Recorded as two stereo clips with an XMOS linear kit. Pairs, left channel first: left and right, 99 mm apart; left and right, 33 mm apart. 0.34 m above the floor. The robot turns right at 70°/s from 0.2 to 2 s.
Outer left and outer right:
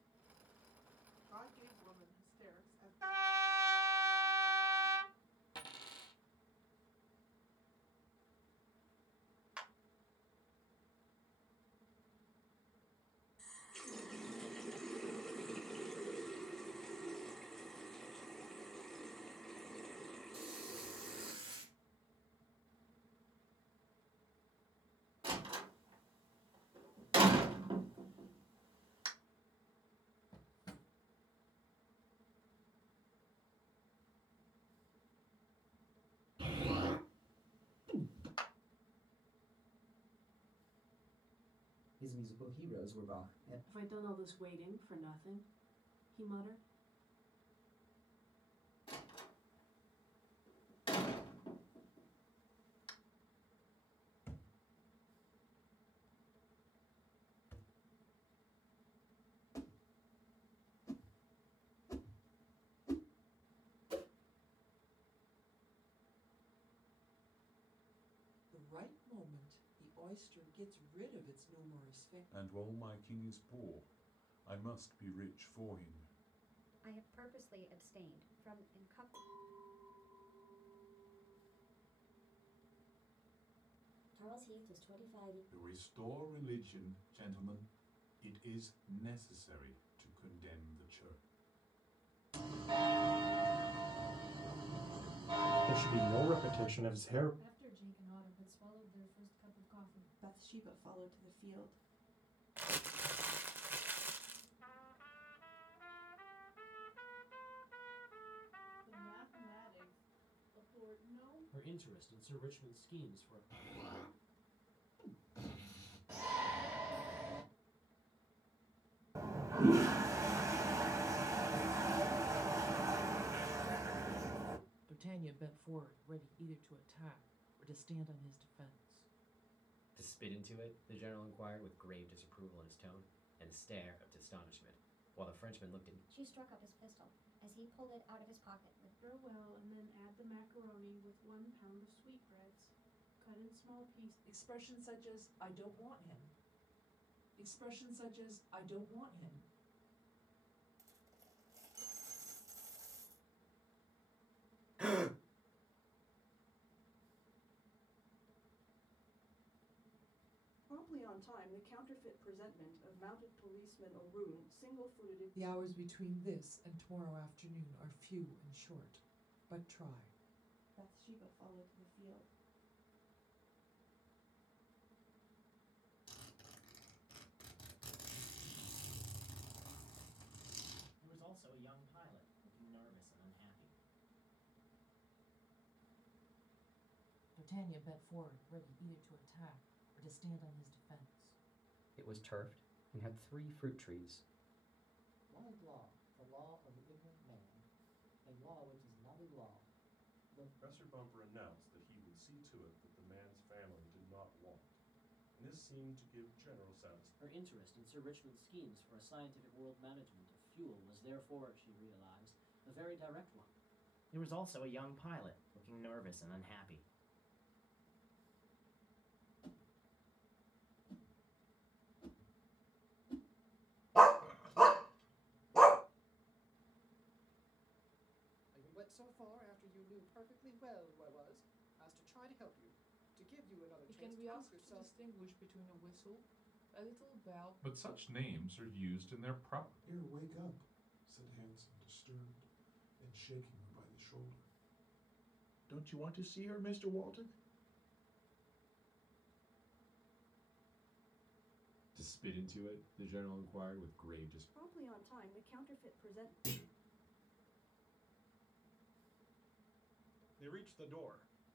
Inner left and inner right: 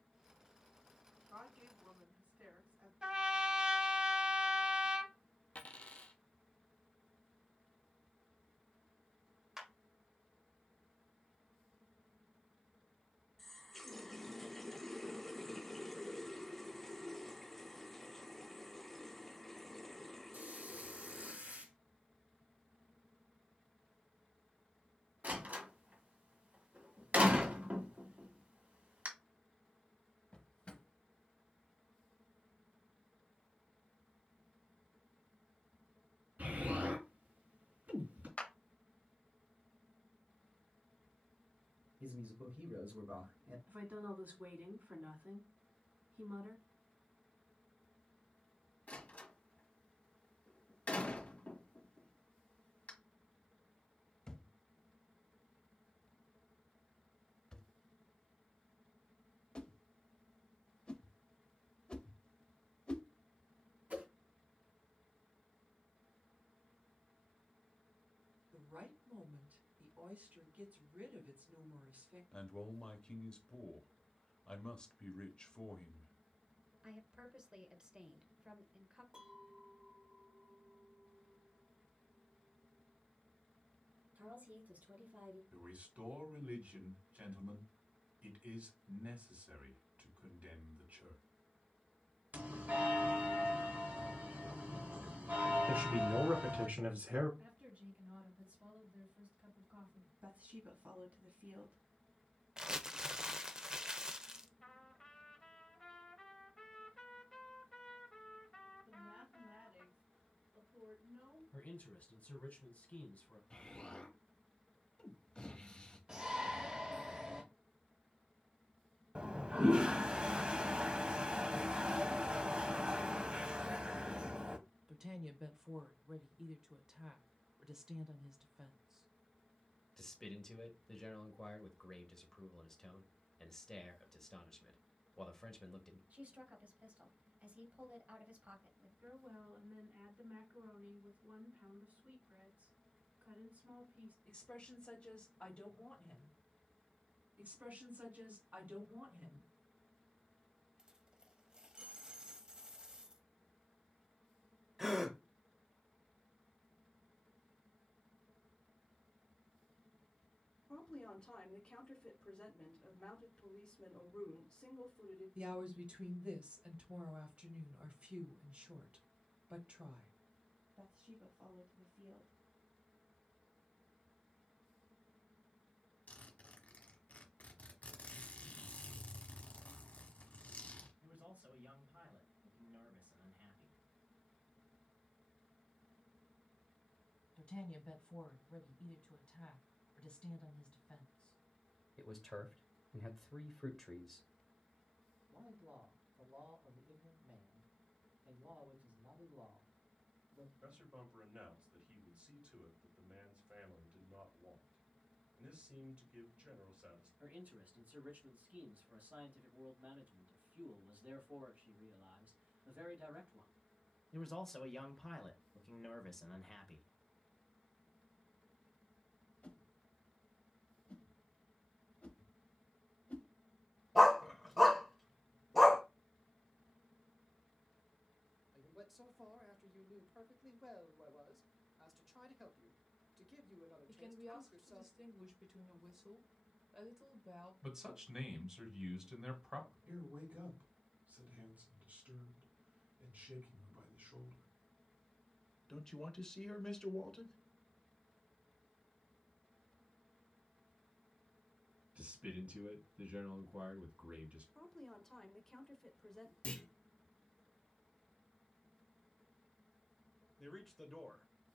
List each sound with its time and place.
1.3 s a woman speaking: 150° right, 2.5 m; by 2.9 s 105° right, 2.5 m
3.0 s a trumpet: 30° right (ahead or behind), 0.6 m
5.5 s a dropped coin: 50° left (ahead or behind), 1.0 m
9.6 s a clap: 10° right (ahead or behind), 1.3 m
13.4 s a running tap: 5° left (ahead or behind), 0.8 m
20.3 s a squeak: 70° right (ahead or behind), 4 m
25.2 s a door slam: 65° right (ahead or behind), 1.8 m
30.3 s a drawer: 45° left (ahead or behind), 1.0 m
36.4 s an explosion: 70° right (ahead or behind), 4 m
38.4 s a clap: 50° left (ahead or behind), 1.0 m
42.0 s a man speaking: 70° right (ahead or behind), 3 m
43.7 s a woman speaking: 75° right (ahead or behind), 2.5 m
48.9 s a door slam: 60° left (ahead or behind), 1.8 m
54.3 s a thud: 25° left (ahead or behind), 0.6 m
59.5 s a whoosh: 35° left (ahead or behind), 0.7 m
63.9 s a whoosh: 65° right (ahead or behind), 2.5 m
68.5 s a woman speaking: 70° right (ahead or behind), 3 m
72.3 s a man speaking: 30° left (ahead or behind), 1.0 m
76.8 s a woman speaking: 25° right (ahead or behind), 0.9 m
79.1 s a clink: 30° right (ahead or behind), 1.3 m
84.2 s a woman speaking: 75° right (ahead or behind), 4 m
85.5 s a man speaking: 60° right (ahead or behind), 2 m
92.3 s a bell: 65° right (ahead or behind), 2.5 m
95.7 s a man speaking: 75° right (ahead or behind), 3 m
97.4 s a woman speaking: 60° right (ahead or behind), 2.5 m
100.2 s a woman speaking: 65° right (ahead or behind), 3 m
102.6 s crumpling: 20° right (ahead or behind), 0.6 m
104.6 s a trumpet: 20° left (ahead or behind), 0.9 m
108.8 s a woman speaking: 70° right (ahead or behind), 2.5 m
111.5 s a man speaking: 65° left (ahead or behind), 2.5 m
113.5 s an explosion: 35° left (ahead or behind), 1.3 m
116.1 s a shout: 30° right (ahead or behind), 1.2 m
119.2 s a toilet flushing: 35° right (ahead or behind), 0.7 m
124.9 s a woman speaking: 15° right (ahead or behind), 0.8 m
130.0 s a man speaking: 20° left (ahead or behind), 1.2 m
136.1 s a woman speaking: 55° right (ahead or behind), 1.6 m
139.0 s a woman speaking: 70° right (ahead or behind), 3 m
144.2 s a woman speaking: 40° left (ahead or behind), 1.5 m
147.4 s a woman speaking: 70° right (ahead or behind), 3 m
150.8 s a dropped coin: 35° right (ahead or behind), 0.7 m
154.8 s a gasp: 10° right (ahead or behind), 1.0 m
160.7 s a woman speaking: 30° left (ahead or behind), 1.4 m
165.3 s a woman speaking: 40° right (ahead or behind), 2 m
170.8 s a woman speaking: 50° right (ahead or behind), 1.8 m
176.1 s a zipper: 60° left (ahead or behind), 1.1 m
181.0 s a man speaking: 60° right (ahead or behind), 4 m
187.4 s a woman speaking: 40° left (ahead or behind), 1.9 m
192.0 s a man speaking: 5° left (ahead or behind), 1.3 m
195.3 s a man speaking: 60° right (ahead or behind), 3 m
200.6 s a man speaking: 45° right (ahead or behind), 2.5 m
207.2 s a man speaking: 60° right (ahead or behind), 1.6 m
214.1 s a man speaking: 15° left (ahead or behind), 0.9 m
219.4 s a whoosh: 55° left (ahead or behind), 1.0 m
223.9 s a dog barking: 5° left (ahead or behind), 1.2 m
228.5 s a man speaking: 5° right (ahead or behind), 1.1 m
233.9 s a woman speaking: 10° right (ahead or behind), 1.0 m
237.6 s a man speaking: 20° right (ahead or behind), 1.7 m
239.9 s a man speaking: 65° right (ahead or behind), 3 m
245.7 s a man speaking: 20° left (ahead or behind), 1.0 m
251.9 s a man speaking: 50° right (ahead or behind), 2.5 m
254.6 s a woman speaking: 20° left (ahead or behind), 0.9 m
256.4 s a clunk: 45° left (ahead or behind), 2.5 m
260.4 s a man speaking: 5° left (ahead or behind), 1.6 m